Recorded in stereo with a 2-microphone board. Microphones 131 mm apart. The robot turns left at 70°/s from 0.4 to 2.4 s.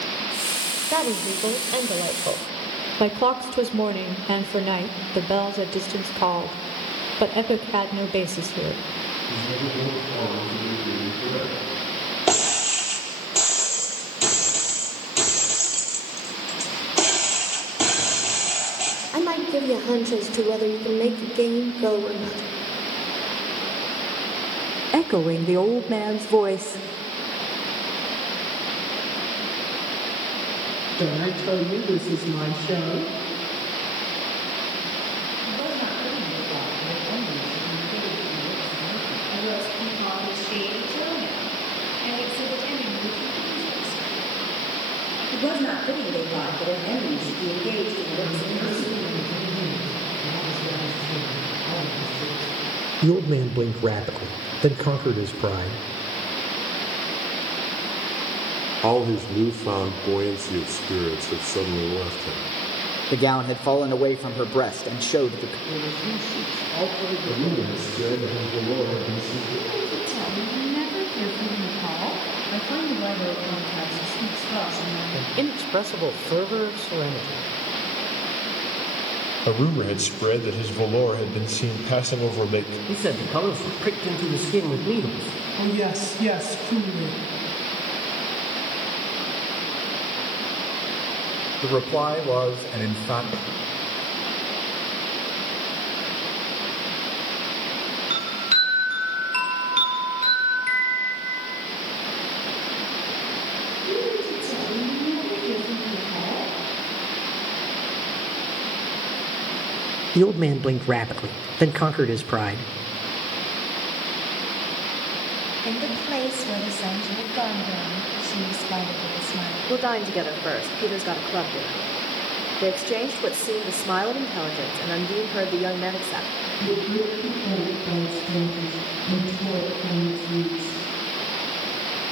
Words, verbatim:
That is legal and delightful. By clocks 'twas morning, and for night the bells at distance called, but epic had no basis here. I might give you a hunch as to whether you can make the game go or not. Echoing the old man's voice. Don't I tell you this is my show? It was not fitting, they thought, that an enemy should be engaged in the works of mercy. The old man blinked rapidly, then conquered his pride. All his newfound buoyancy of spirits had suddenly left him. The gown had fallen away from her breast and showed the... There were three sheets, all covered with women stood and below had been seated. You tell me you never hear from him, Paul. I find the letter of contacts a sweet spot in my... An inexpressible fervor of serenity. A rumor had spread that his velour had been seen passing over Lake. He said the colors were pricked into the skin with needles. Oh, yes, yes, truly. The reply was an emphatic. The old man blinked rapidly, then conquered his pride. In the place where the sun should have gone down, she responded with a smile. We'll dine together first. Peter's got a club here. They exchanged what seemed a smile of intelligence, and Undine heard the young men accept.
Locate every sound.
0.9 s a woman speaking: 20° right, 1.4 m; by 2.5 s 125° right, 1.4 m
3.0 s a woman speaking: 50° right (ahead or behind), 1.0 m
9.3 s a man speaking: 75° right (ahead or behind), 7.5 m
12.3 s breaking glass: centre (ahead or behind), 5 m
19.1 s a woman speaking: 20° right (ahead or behind), 1.8 m
24.9 s a woman speaking: 15° right (ahead or behind), 0.9 m
31.0 s a woman speaking: 35° right (ahead or behind), 7.5 m
35.4 s a woman speaking: 70° right (ahead or behind), 3.5 m
39.3 s a woman speaking: 70° right (ahead or behind), 4 m
45.3 s a woman speaking: 20° left (ahead or behind), 9 m
48.2 s a man speaking: 50° right (ahead or behind), 9.5 m
53.0 s a man speaking: 45° right (ahead or behind), 1.0 m
58.8 s a man speaking: 20° right (ahead or behind), 1.0 m
63.1 s a man speaking: 35° left (ahead or behind), 1.0 m
65.7 s a man speaking: 20° right (ahead or behind), 6.5 m
67.3 s a man speaking: 60° right (ahead or behind), 8 m
69.5 s a woman speaking: 10° right (ahead or behind), 4 m
72.5 s a woman speaking: 25° left (ahead or behind), 6.5 m
75.1 s a man speaking: 45° right (ahead or behind), 1.1 m
79.5 s a man speaking: 60° left (ahead or behind), 1.5 m
82.9 s a man speaking: 10° right (ahead or behind), 1.9 m
85.6 s a woman speaking: 70° right (ahead or behind), 3 m
91.6 s a man speaking: 10° left (ahead or behind), 1.8 m
93.3 s a snare drum: 10° left (ahead or behind), 1.5 m
98.1 s a chime: 60° right (ahead or behind), 5.5 m
103.9 s a woman speaking: 80° right, 9.5 m
110.2 s a man speaking: 5° right (ahead or behind), 0.7 m
115.7 s a woman speaking: 5° right (ahead or behind), 2.5 m
119.7 s a woman speaking: 10° right (ahead or behind), 1.2 m
126.6 s a woman speaking: 40° left (ahead or behind), 5 m